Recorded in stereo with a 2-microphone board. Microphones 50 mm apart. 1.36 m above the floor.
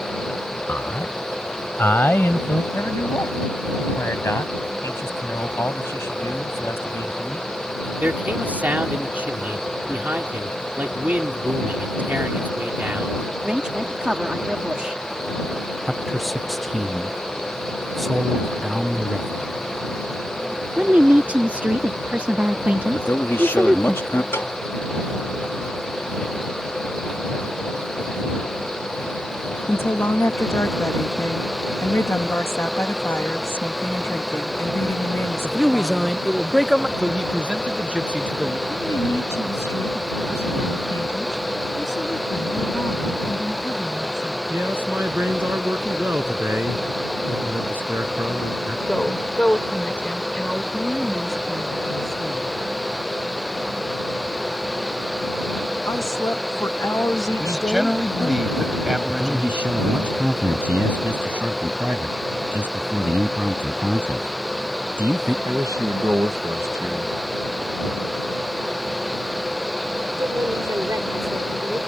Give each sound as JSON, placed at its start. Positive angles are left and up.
{"t": 0.7, "sound": "a man speaking", "side_deg": 40}
{"t": 2.7, "sound": "a man speaking", "side_deg": 60}
{"t": 8.0, "sound": "a man speaking", "side_deg": -35}
{"t": 13.4, "sound": "a woman speaking", "side_deg": -20}
{"t": 15.9, "sound": "a man speaking", "side_deg": 0}
{"t": 20.8, "sound": "a woman speaking", "side_deg": -30}
{"t": 22.9, "sound": "a man speaking", "side_deg": 55}
{"t": 24.3, "sound": "a cowbell", "side_deg": 50}
{"t": 29.7, "sound": "a woman speaking", "side_deg": 60}
{"t": 35.4, "sound": "a man speaking", "side_deg": -10}
{"t": 37.0, "sound": "a man speaking", "side_deg": -20}
{"t": 38.7, "sound": "a woman speaking", "side_deg": 75}
{"t": 44.5, "sound": "a man speaking", "side_deg": -55}
{"t": 48.9, "sound": "a woman speaking", "side_deg": 30}
{"t": 50.7, "sound": "a woman speaking", "side_deg": -10}
{"t": 55.9, "sound": "a woman speaking", "side_deg": 85}
{"t": 57.4, "sound": "a man speaking", "side_deg": -15}
{"t": 59.1, "sound": "a man speaking", "side_deg": -45}
{"t": 65.5, "sound": "a man speaking", "side_deg": -80}
{"t": 70.0, "sound": "a woman speaking", "side_deg": -85}